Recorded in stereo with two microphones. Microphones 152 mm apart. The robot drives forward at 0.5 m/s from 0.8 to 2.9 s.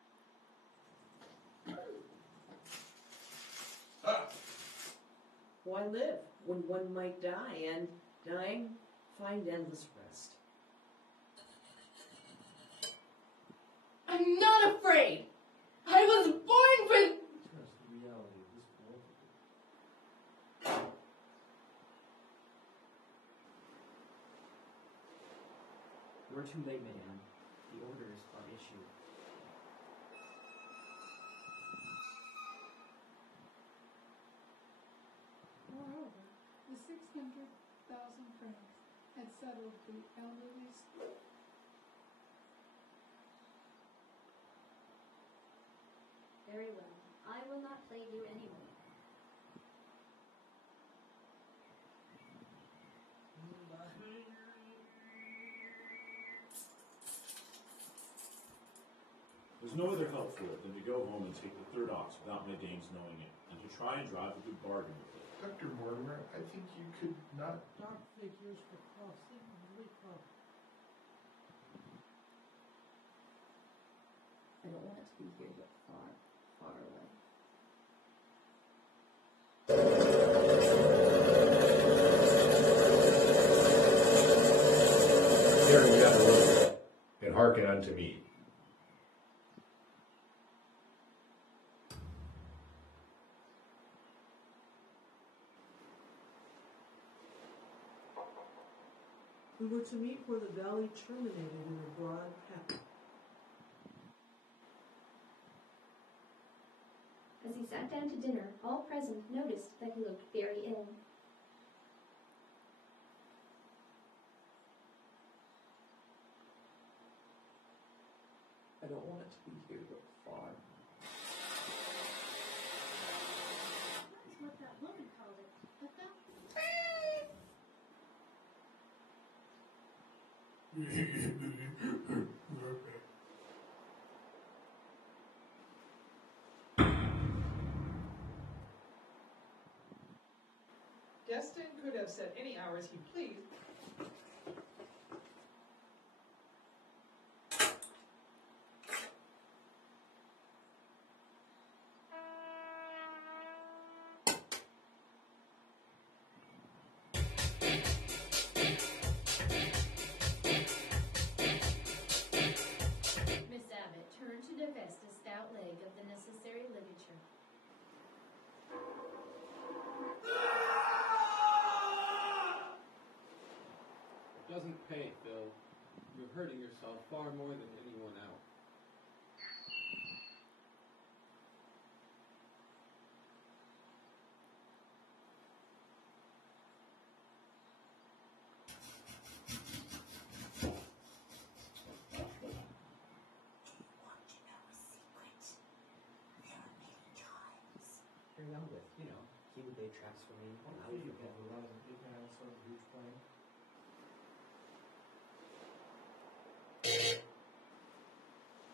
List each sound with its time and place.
1.2 s running footsteps: 5° left (ahead or behind), 0.5 m; by 2.5 s 30° right (ahead or behind), 1.4 m
2.6 s crumpling: 20° left (ahead or behind), 1.0 m
4.0 s a shout: 10° right (ahead or behind), 1.8 m
5.7 s a woman speaking: 25° right (ahead or behind), 1.5 m
11.4 s cutlery clinking: 35° left (ahead or behind), 1.0 m
14.1 s a shout: 30° left (ahead or behind), 1.3 m
17.2 s a man speaking: centre (ahead or behind), 1.6 m
20.6 s a pop: 20° left (ahead or behind), 1.9 m
26.3 s a man speaking: 30° left (ahead or behind), 1.3 m
30.1 s a squeak: 25° left (ahead or behind), 1.2 m
35.7 s a woman speaking: 20° right (ahead or behind), 1.5 m
40.9 s a whoosh: 15° left (ahead or behind), 1.2 m
46.5 s a woman speaking: centre (ahead or behind), 1.2 m
53.4 s singing: 15° left (ahead or behind), 1.3 m
56.5 s keys jangling: 5° right (ahead or behind), 0.8 m
59.6 s a man speaking: 30° left (ahead or behind), 1.4 m
65.4 s a man speaking: centre (ahead or behind), 1.4 m
67.8 s a man speaking: 30° left (ahead or behind), 1.3 m
74.6 s a woman speaking: 25° right (ahead or behind), 1.2 m
79.7 s a drill: 20° left (ahead or behind), 1.1 m
85.7 s a man speaking: 10° left (ahead or behind), 1.2 m
91.9 s a thud: 30° right (ahead or behind), 1.0 m
98.2 s tapping: 60° left (ahead or behind), 0.8 m
99.6 s a woman speaking: 20° left (ahead or behind), 1.1 m
102.7 s a clink: 20° left (ahead or behind), 0.7 m
107.4 s a woman speaking: centre (ahead or behind), 1.2 m
118.8 s a woman speaking: 15° left (ahead or behind), 1.7 m
121.0 s sawing: 20° right (ahead or behind), 1.6 m
124.1 s a woman speaking: 25° right (ahead or behind), 1.3 m
126.3 s a cat meowing: 30° left (ahead or behind), 0.5 m
130.7 s laughter: 35° left (ahead or behind), 1.6 m
136.8 s an explosion: 30° right (ahead or behind), 0.7 m
141.3 s a woman speaking: centre (ahead or behind), 1.5 m
143.5 s running footsteps: 45° left (ahead or behind), 0.9 m; by 145.5 s centre (ahead or behind), 1.7 m
147.5 s crushing: 5° right (ahead or behind), 1.0 m
152.1 s a trumpet: 15° right (ahead or behind), 1.7 m
154.3 s crumpling: 30° right (ahead or behind), 0.6 m
157.1 s a snare drum: 30° left (ahead or behind), 1.4 m
163.5 s a woman speaking: centre (ahead or behind), 1.4 m
168.7 s a dropped coin: 25° left (ahead or behind), 1.7 m
170.2 s a scream: 20° right (ahead or behind), 1.1 m
174.4 s a man speaking: 25° left (ahead or behind), 1.5 m
179.4 s a bird: 5° right (ahead or behind), 1.2 m
188.7 s chopping: 60° left (ahead or behind), 1.3 m
193.6 s whispering: 20° right (ahead or behind), 1.9 m
198.4 s a man speaking: 10° left (ahead or behind), 1.9 m
200.6 s a man speaking: 10° left (ahead or behind), 1.4 m
206.8 s a buzzer: 45° left (ahead or behind), 0.7 m